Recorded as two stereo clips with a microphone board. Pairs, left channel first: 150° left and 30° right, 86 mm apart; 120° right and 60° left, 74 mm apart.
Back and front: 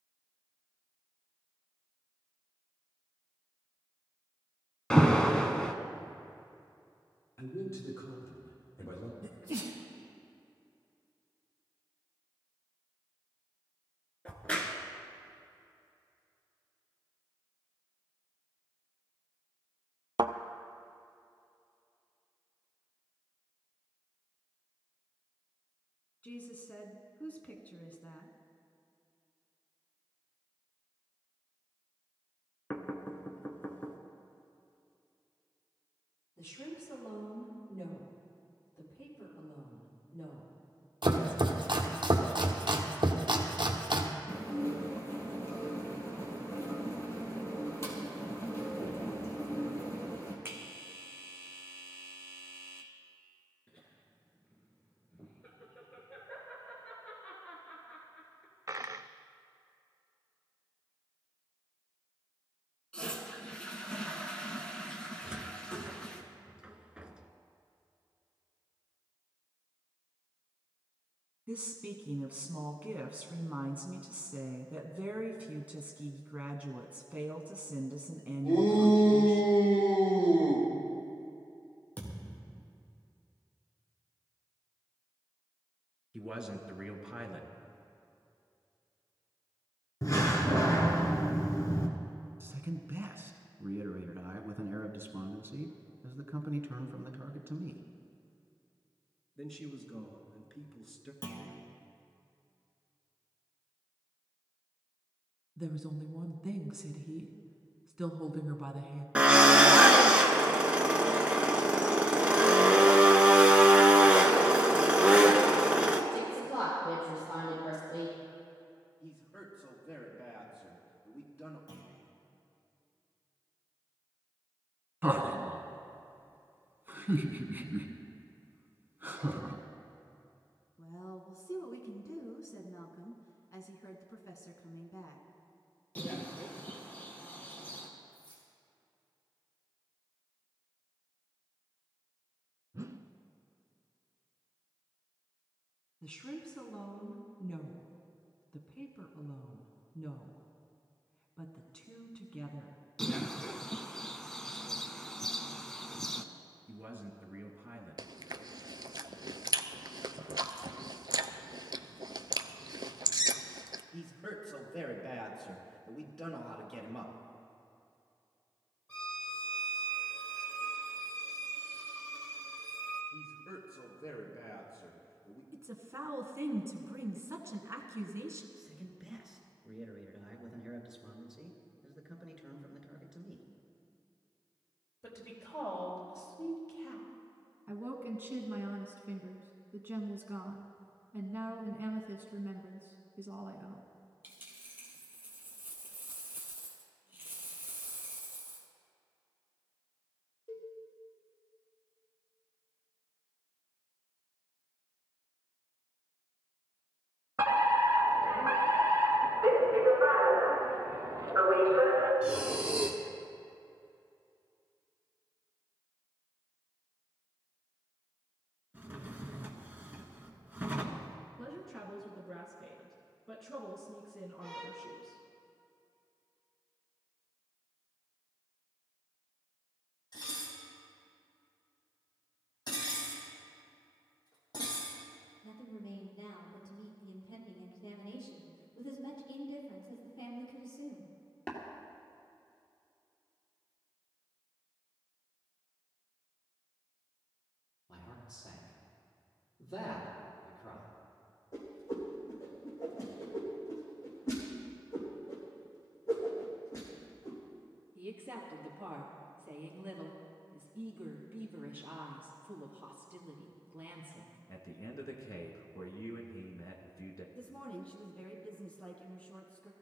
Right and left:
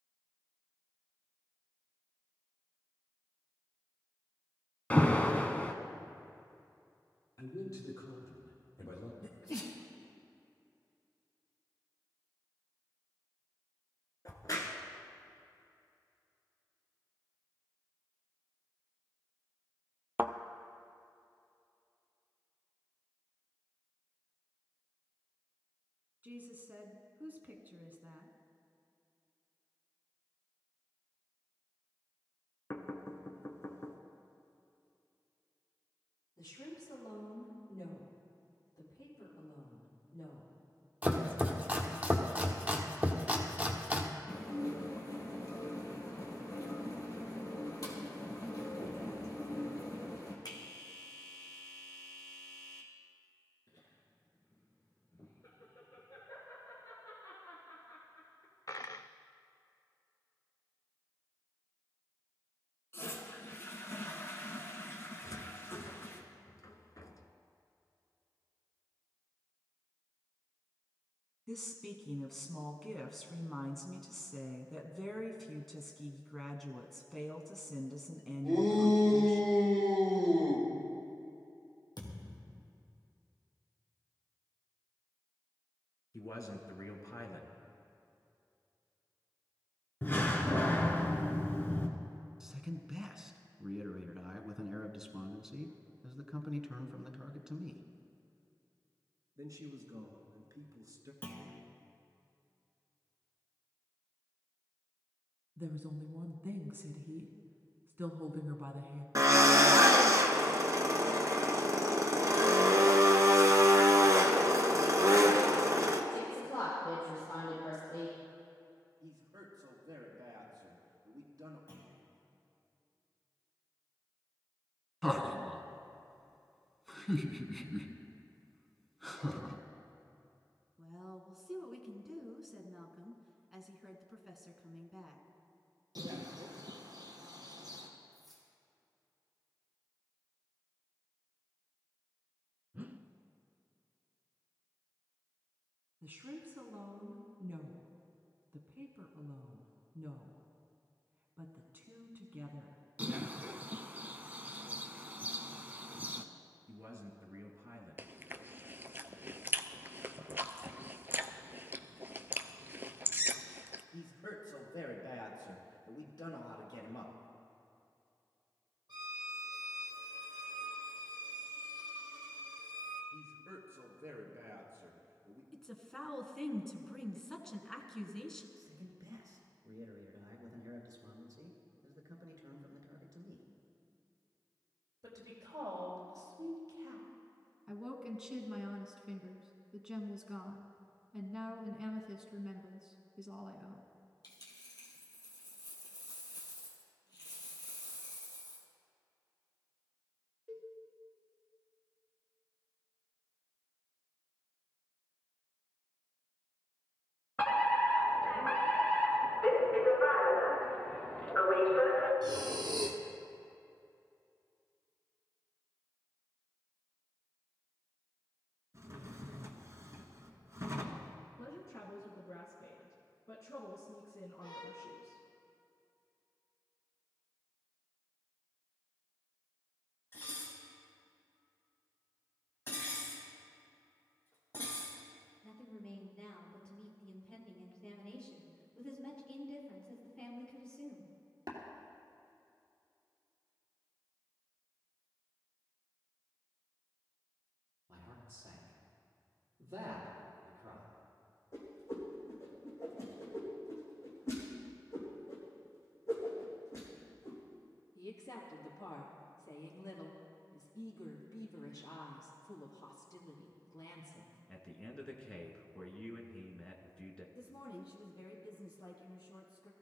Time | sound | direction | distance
4.9 | an alarm | 145° right | 1.0 m
7.4 | a man speaking | 155° right | 4.5 m
9.2 | a sneeze | 85° right | 2.5 m
14.2 | a crack | 140° right | 1.7 m
20.2 | a thud | straight ahead | 0.6 m
26.2 | a woman speaking | 95° left | 1.3 m
32.7 | knocking | 150° right | 1.1 m
36.4 | a woman speaking | 155° right | 5 m
41.0 | chopping | 10° right | 1.5 m
44.3 | dishes clattering | 155° right | 2.5 m
50.5 | a bell | 95° right | 1.6 m
53.7 | laughter | 140° right | 1.9 m
58.7 | a dropped coin | 80° right | 0.6 m
62.9 | a toilet flushing | 140° right | 1.5 m
65.2 | a cupboard door | 105° right | 0.8 m
71.5 | a woman speaking | 40° right | 1.0 m
78.4 | a shout | 150° left | 5.5 m
82.0 | a thud | 140° right | 2.5 m
86.1 | a man speaking | 110° right | 1.8 m
90.0 | a door slam | 175° right | 1.4 m
92.4 | a man speaking | 15° right | 1.2 m
99.4 | a man speaking | 65° left | 2.0 m
101.2 | a clunk | 170° right | 1.8 m
105.6 | a woman speaking | 50° left | 1.3 m
109.2 | a drill | 40° left | 1.3 m
116.1 | a woman speaking | 170° right | 5.5 m
119.0 | a man speaking | 90° left | 3.5 m
121.7 | a clunk | 175° right | 5.5 m
125.0 | laughter | 30° right | 1.2 m
130.8 | a woman speaking | 145° left | 1.5 m
135.9 | a bird | 80° left | 1.6 m
138.1 | keys jangling | 150° left | 4.5 m
142.7 | a whoosh | 5° left | 0.5 m
146.0 | a woman speaking | 85° left | 1.3 m
153.0 | a bird | 75° left | 0.7 m
156.7 | a man speaking | 30° left | 2 m
158.0 | chewing | straight ahead | 0.5 m
163.9 | a man speaking | 125° right | 3 m
168.9 | a violin | 75° left | 3 m
173.1 | a man speaking | 110° left | 2.5 m
175.5 | a woman speaking | 40° right | 1.4 m
178.6 | a man speaking | 55° left | 2 m
185.0 | a woman speaking | 95° left | 4.5 m
187.7 | a woman speaking | 15° right | 1.6 m
194.2 | a dropped coin | 95° right | 2 m
200.5 | a cowbell | 135° left | 3.5 m
207.4 | a fire alarm | 60° right | 2.5 m
212.2 | breathing | 45° left | 1.6 m
218.7 | a drawer | 30° left | 1.3 m
221.4 | a woman speaking | 125° right | 1.7 m
224.4 | a violin | 130° right | 2 m
230.1 | dishes clattering | straight behind | 4 m
235.4 | a woman speaking | 165° left | 3.5 m
241.5 | tapping | 75° left | 3 m
247.9 | a man speaking | 115° left | 4.5 m
251.5 | a whoosh | 165° right | 4.5 m
257.9 | a woman speaking | 95° right | 3 m
264.5 | a man speaking | 165° left | 1.9 m
267.4 | a woman speaking | 135° right | 3.5 m